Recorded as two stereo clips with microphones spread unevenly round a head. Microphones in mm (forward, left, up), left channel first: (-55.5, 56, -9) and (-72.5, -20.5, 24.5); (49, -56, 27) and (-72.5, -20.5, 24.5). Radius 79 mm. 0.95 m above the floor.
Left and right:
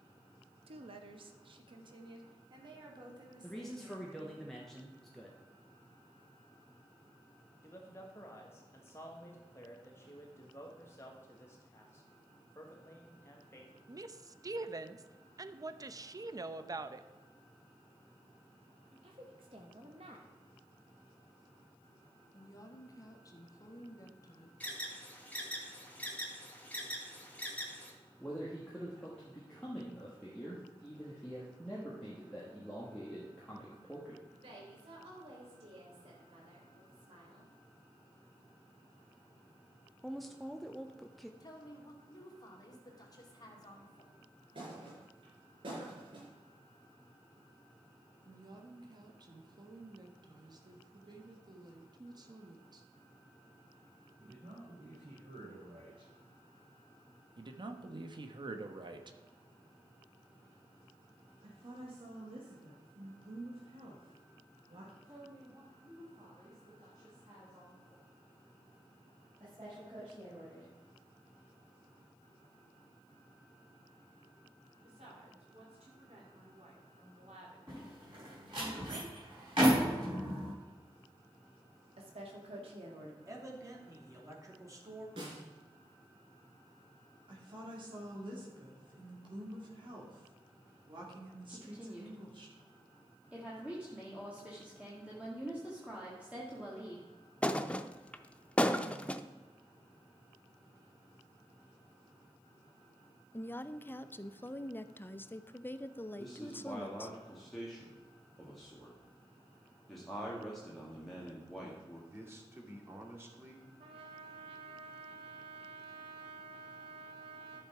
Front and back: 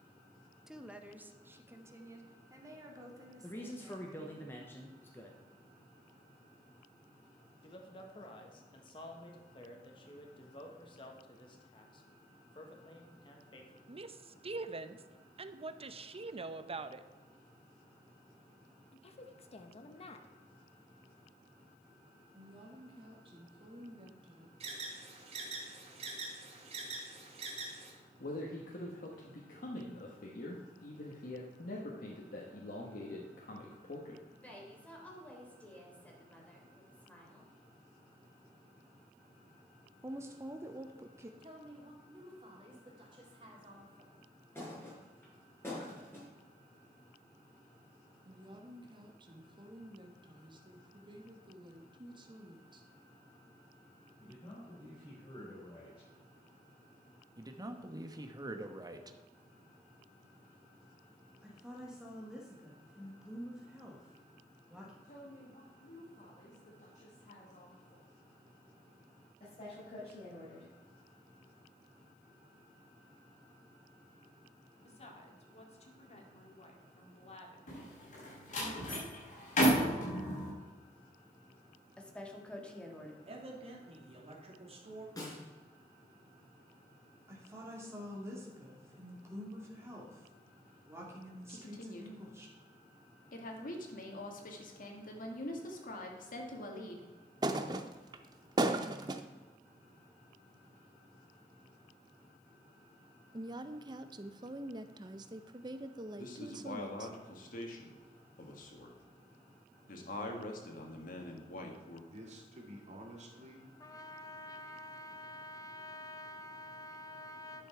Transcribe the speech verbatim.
Two letters, she continued, and they are both in the, the reasons for rebuilding the mansion was good. She lifted up her eyes and solemnly declared that she would devote herself to this task, fervently and faithfully. Miss Stevens? And what does she know about it? Everything stands on a map. The Allen couch and flowing bedroom. Whether he could have helped becoming a figure, even if he had never painted that elongated comic portrait. Babies are always dear, said the mother with a smile. Almost all the old book kids. Tell me what new follies the Duchess has on foot. The Allen couch and flowing neckties that pervaded the letter to its limits. He did not believe he heard aright. He did not believe he heard aright. I thought I saw Elizabeth in the bloom of health. What? Tell me what new follies the Duchess has on foot. A special coach he had ordered. Besides, what's to prevent my wife from blabbing? A special coach he had ordered. Evidently the electrical store. I thought I saw Elizabeth in the bloom of health, walking in the streets of English. It hath reached me, O auspicious king, that when Eunice the scribe said to Walid, in yachting caps and flowing neckties, they pervaded the lake. This is a biological station of a sort. His eye rested on the men in white. Were this to be honestly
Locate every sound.
0.7 s a woman speaking: 110° right, 0.9 m; by 4.4 s 135° right, 3.5 m
3.4 s a man speaking: 45° left, 1.0 m
7.6 s a man speaking: 35° left, 1.3 m
13.9 s a woman speaking: 160° right, 0.7 m
18.9 s a woman speaking: 50° right, 1.2 m
22.3 s a woman speaking: 110° left, 1.3 m
24.6 s an alarm: 130° left, 1.9 m
28.2 s a man speaking: straight ahead, 1.3 m
34.3 s a woman speaking: 95° right, 3.5 m
40.0 s a woman speaking: 115° left, 0.6 m
41.4 s a woman speaking: 105° left, 2.5 m
44.5 s a thud: 90° right, 5 m
48.2 s a woman speaking: 145° right, 1.2 m
54.2 s a man speaking: 70° right, 4.5 m
57.4 s a man speaking: 135° right, 1.0 m
61.4 s a woman speaking: 110° right, 1.7 m
65.0 s a woman speaking: 40° right, 1.9 m
69.4 s a woman speaking: 50° right, 5 m
74.8 s a woman speaking: 55° right, 2 m
77.7 s a door slam: 40° right, 5 m
82.0 s a woman speaking: 100° right, 2.0 m
83.3 s a man speaking: 160° right, 2.5 m
85.2 s a snare drum: 75° right, 4 m
87.3 s a woman speaking: 125° right, 2.5 m
91.5 s a woman speaking: 15° right, 2 m
97.4 s a thud: 175° right, 0.5 m
103.3 s a woman speaking: 115° left, 0.6 m
106.2 s a man speaking: 5° right, 1.9 m
112.1 s a man speaking: 165° right, 2.5 m
113.8 s a trumpet: 70° right, 1.0 m